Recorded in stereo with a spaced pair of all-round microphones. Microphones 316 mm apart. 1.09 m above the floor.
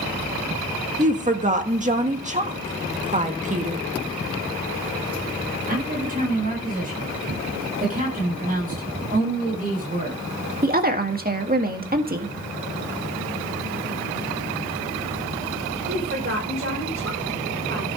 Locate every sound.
1.0 s a woman speaking: 25° right (ahead or behind), 1.5 m
5.7 s a man speaking: 25° right (ahead or behind), 8 m
10.6 s a woman speaking: 30° right (ahead or behind), 1.7 m
15.9 s a woman speaking: 40° right (ahead or behind), 4 m